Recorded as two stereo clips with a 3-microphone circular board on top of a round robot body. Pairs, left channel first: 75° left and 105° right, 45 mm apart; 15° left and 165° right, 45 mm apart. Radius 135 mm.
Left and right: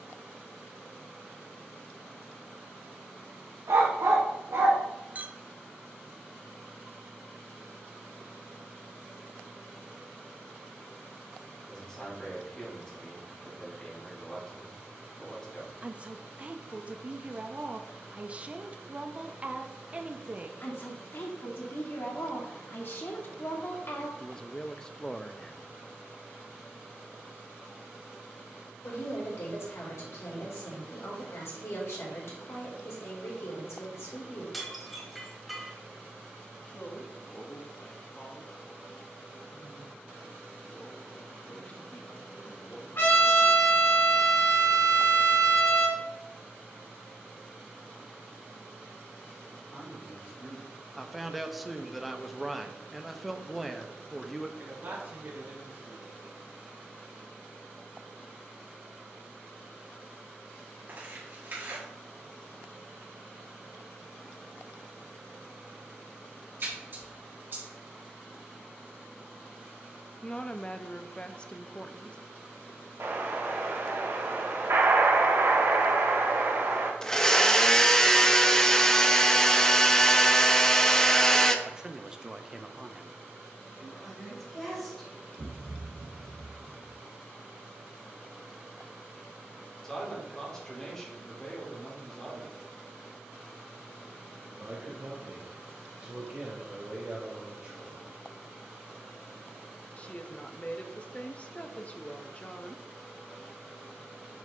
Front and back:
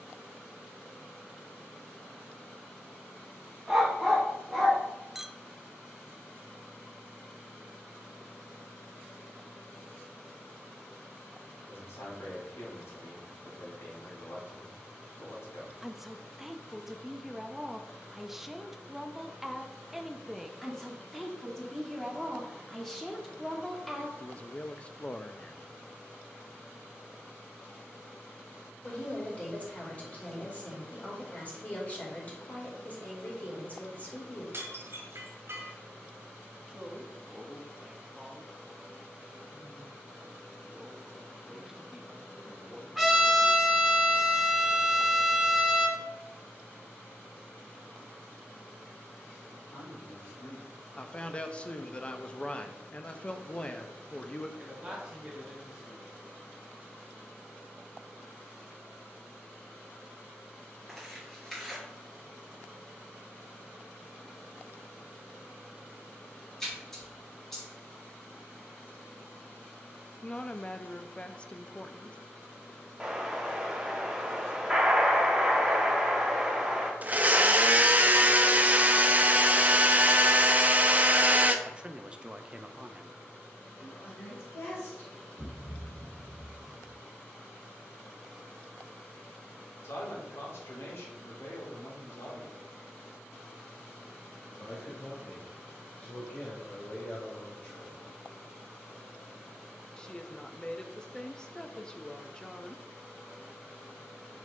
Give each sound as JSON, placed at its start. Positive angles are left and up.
{"t": 3.7, "sound": "a dog barking", "azimuth_deg": -80, "distance_m": 1.2}
{"t": 5.2, "sound": "a clink", "azimuth_deg": -90, "distance_m": 0.6}
{"t": 11.7, "sound": "a man speaking", "azimuth_deg": 0, "distance_m": 2.5}
{"t": 15.8, "sound": "a woman speaking", "azimuth_deg": -90, "distance_m": 0.8}
{"t": 20.6, "sound": "a woman speaking", "azimuth_deg": 95, "distance_m": 2.0}
{"t": 24.2, "sound": "a man speaking", "azimuth_deg": 20, "distance_m": 0.6}
{"t": 28.8, "sound": "a woman speaking", "azimuth_deg": 70, "distance_m": 2.5}
{"t": 34.5, "sound": "dishes clattering", "azimuth_deg": 160, "distance_m": 1.2}
{"t": 36.7, "sound": "a man speaking", "azimuth_deg": 115, "distance_m": 1.3}
{"t": 43.0, "sound": "a trumpet", "azimuth_deg": 100, "distance_m": 1.9}
{"t": 49.5, "sound": "a man speaking", "azimuth_deg": 5, "distance_m": 2.5}
{"t": 51.0, "sound": "a man speaking", "azimuth_deg": -20, "distance_m": 0.8}
{"t": 54.6, "sound": "a man speaking", "azimuth_deg": -90, "distance_m": 1.7}
{"t": 60.9, "sound": "tearing paper", "azimuth_deg": -70, "distance_m": 3.0}
{"t": 66.6, "sound": "a splash", "azimuth_deg": -70, "distance_m": 3.5}
{"t": 70.2, "sound": "a woman speaking", "azimuth_deg": 40, "distance_m": 0.6}
{"t": 73.0, "sound": "an explosion", "azimuth_deg": -95, "distance_m": 1.7}
{"t": 77.0, "sound": "a blender", "azimuth_deg": 145, "distance_m": 0.8}
{"t": 81.7, "sound": "a man speaking", "azimuth_deg": -155, "distance_m": 0.7}
{"t": 83.8, "sound": "a woman speaking", "azimuth_deg": -15, "distance_m": 3.0}
{"t": 85.4, "sound": "a thud", "azimuth_deg": -100, "distance_m": 2.5}
{"t": 89.8, "sound": "a man speaking", "azimuth_deg": -5, "distance_m": 2.5}
{"t": 94.5, "sound": "a man speaking", "azimuth_deg": -45, "distance_m": 1.2}
{"t": 100.0, "sound": "a woman speaking", "azimuth_deg": 70, "distance_m": 0.8}